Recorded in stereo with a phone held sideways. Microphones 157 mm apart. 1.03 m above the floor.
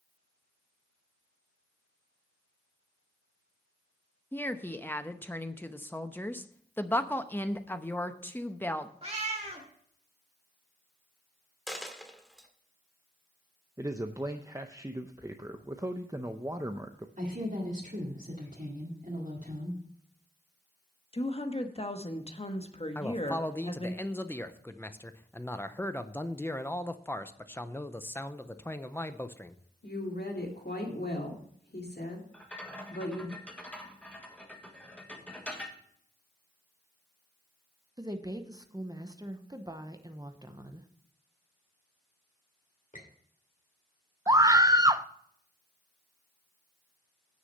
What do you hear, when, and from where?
4.3 s a woman speaking: 10° left (ahead or behind), 0.8 m
9.0 s a cat meowing: 40° right (ahead or behind), 1.5 m
11.7 s a dropped coin: centre (ahead or behind), 1.5 m
13.8 s a man speaking: 20° right (ahead or behind), 0.5 m
17.2 s a woman speaking: 50° right (ahead or behind), 2 m
21.1 s a woman speaking: 35° left (ahead or behind), 1.2 m
22.9 s a man speaking: 15° left (ahead or behind), 0.6 m
29.8 s a woman speaking: 85° left, 2.5 m
32.3 s a rattle: 5° left (ahead or behind), 1.3 m
38.0 s a woman speaking: 25° right (ahead or behind), 0.8 m
42.9 s a squeak: 50° left (ahead or behind), 2.5 m
44.3 s a scream: 20° right (ahead or behind), 0.5 m